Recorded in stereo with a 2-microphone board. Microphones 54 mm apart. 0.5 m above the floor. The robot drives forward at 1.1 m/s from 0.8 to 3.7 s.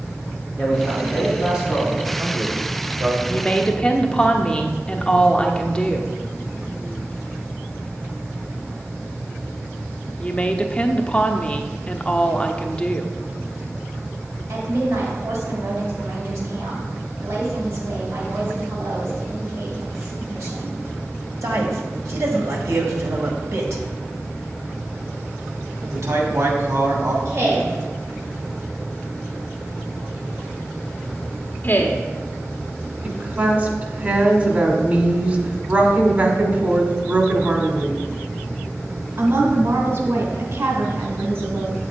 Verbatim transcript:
There which I laid last fall on you. You may depend upon me in all I can do. You may depend upon me in all I can do. At midnight, horsemen rode into the ranger's camp, blazing his way by noisy hellos to indicate his submission. Diet, she doesn't like the old fellow a bit. The tight white collar off. Hey. Hey. He clasped hands about knees, rocking back and forth broken-heartedly. Among the marbles away, a cavern had been his abode.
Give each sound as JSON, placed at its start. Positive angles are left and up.
{"t": 0.6, "sound": "a man speaking", "side_deg": -20, "distance_m": 3.0}
{"t": 3.3, "sound": "a woman speaking", "side_deg": 20, "distance_m": 0.7}
{"t": 10.2, "sound": "a woman speaking", "side_deg": 25, "distance_m": 0.7}
{"t": 14.5, "sound": "a woman speaking", "side_deg": -70, "distance_m": 4.0}
{"t": 21.4, "sound": "a man speaking", "side_deg": -70, "distance_m": 2.0}
{"t": 25.9, "sound": "a man speaking", "side_deg": -75, "distance_m": 2.5}
{"t": 27.2, "sound": "a woman speaking", "side_deg": -60, "distance_m": 2.5}
{"t": 31.6, "sound": "a woman speaking", "side_deg": 40, "distance_m": 1.4}
{"t": 33.0, "sound": "a woman speaking", "side_deg": -35, "distance_m": 1.5}
{"t": 39.2, "sound": "a woman speaking", "side_deg": -60, "distance_m": 2.5}